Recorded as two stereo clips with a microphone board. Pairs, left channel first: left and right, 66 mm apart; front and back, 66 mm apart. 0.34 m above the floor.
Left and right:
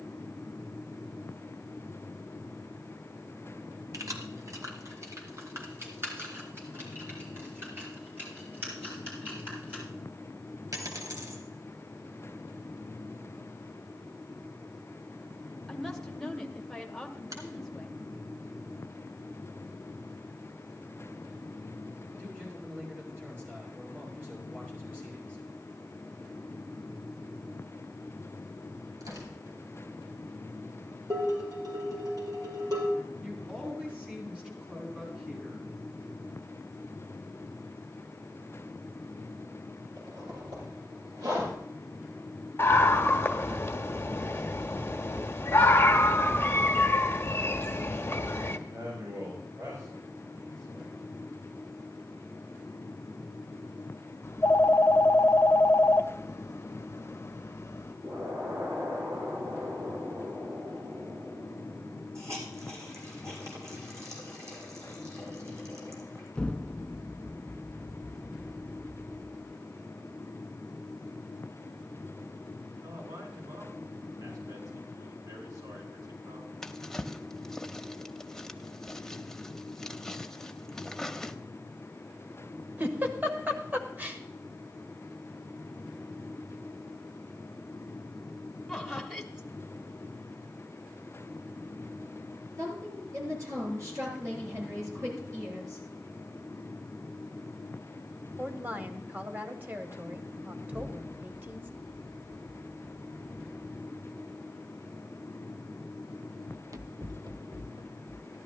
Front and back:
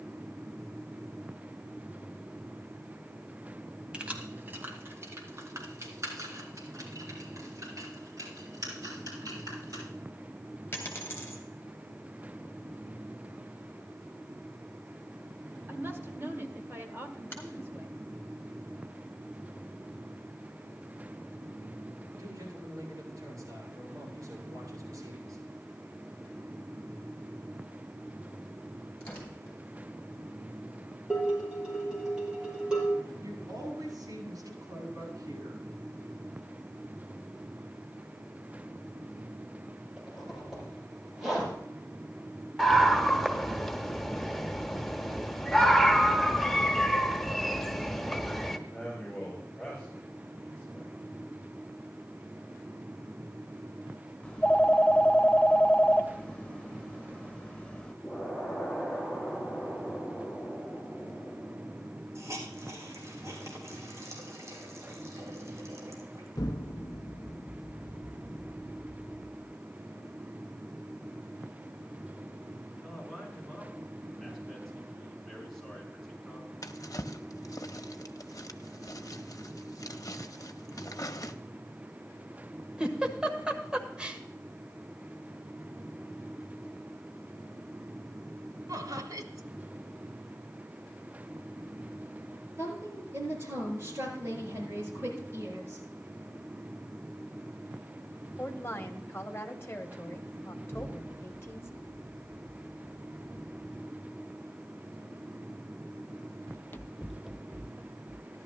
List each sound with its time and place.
3.9 s keys jangling: 110° right, 1.7 m; by 9.8 s 150° right, 7.5 m
10.7 s a dropped coin: 60° right, 3 m
15.7 s a woman speaking: 175° left, 1.6 m
17.3 s a finger snap: 65° right, 4 m
22.1 s a man speaking: 150° right, 7 m
29.0 s tearing paper: 75° right, 6 m
31.1 s dishes clattering: 105° right, 5.5 m
33.2 s a woman speaking: 160° right, 7.5 m
40.0 s a zipper: 100° right, 6 m
42.6 s a scream: 80° left, 1.1 m
48.7 s a man speaking: 80° right, 5.5 m
54.2 s a phone ringing: 65° left, 0.5 m
58.0 s an explosion: 90° right, 4.5 m
62.1 s a hiss: 135° right, 3 m
66.3 s an explosion: 15° left, 0.5 m
72.8 s a man speaking: 90° right, 4.5 m
76.6 s a drawer: 5° left, 0.7 m
82.8 s a giggle: 120° right, 1.2 m
88.7 s laughter: 175° right, 1.9 m
92.6 s a woman speaking: 130° right, 6.5 m
98.4 s a woman speaking: 40° right, 1.3 m
100.7 s an explosion: 160° right, 2.5 m
106.5 s running footsteps: 35° right, 0.7 m; by 108.4 s 130° right, 1.5 m